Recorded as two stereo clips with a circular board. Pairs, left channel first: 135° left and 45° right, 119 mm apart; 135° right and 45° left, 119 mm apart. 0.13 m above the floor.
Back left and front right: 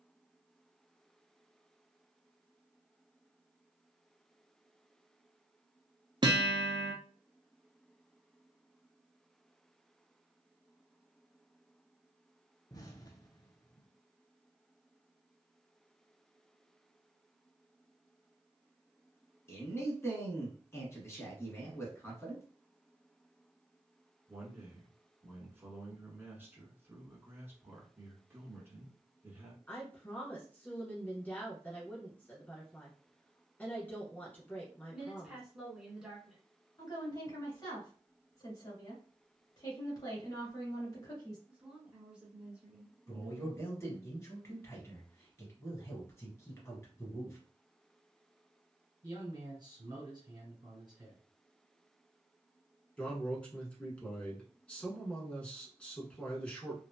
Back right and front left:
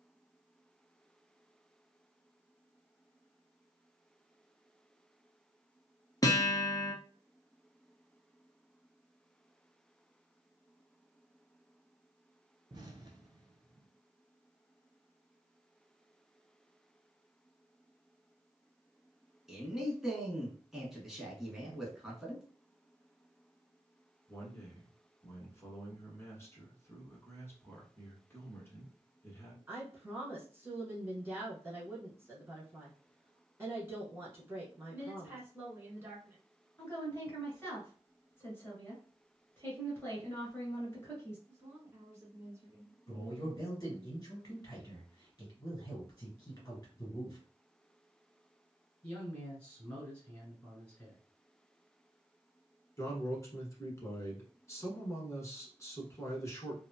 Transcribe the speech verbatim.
Anything, answered the Shaggy Man with confidence. One day, when following her master through a grass park near Gilmerton, it happened. I promised Suleiman bin Daoud that I wouldn't, said the butterfly. And I don't want to break my Minutes promise. Minutes passed slowly in the darkness. I'll go and thank her myself, said Sylvia, taking the plate and offering one of the cookies. These long hours of misery. Draw your belt an inch or two tighter. It will help to keep out the wolf. The young man smote his hand upon his head. John Rokesmith replied, "Some among us supply the short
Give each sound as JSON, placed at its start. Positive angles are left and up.
{"t": 6.2, "sound": "a guitar", "azimuth_deg": -85, "distance_m": 0.6}
{"t": 12.7, "sound": "an explosion", "azimuth_deg": 90, "distance_m": 0.8}
{"t": 19.5, "sound": "a man speaking", "azimuth_deg": 125, "distance_m": 1.1}
{"t": 24.3, "sound": "a man speaking", "azimuth_deg": -95, "distance_m": 1.1}
{"t": 29.7, "sound": "a woman speaking", "azimuth_deg": 80, "distance_m": 1.2}
{"t": 34.9, "sound": "a woman speaking", "azimuth_deg": 35, "distance_m": 1.2}
{"t": 36.8, "sound": "a woman speaking", "azimuth_deg": 165, "distance_m": 1.9}
{"t": 41.5, "sound": "a woman speaking", "azimuth_deg": 25, "distance_m": 1.4}
{"t": 43.1, "sound": "a man speaking", "azimuth_deg": -175, "distance_m": 1.9}
{"t": 49.0, "sound": "a man speaking", "azimuth_deg": -60, "distance_m": 1.9}
{"t": 53.0, "sound": "a man speaking", "azimuth_deg": -155, "distance_m": 1.2}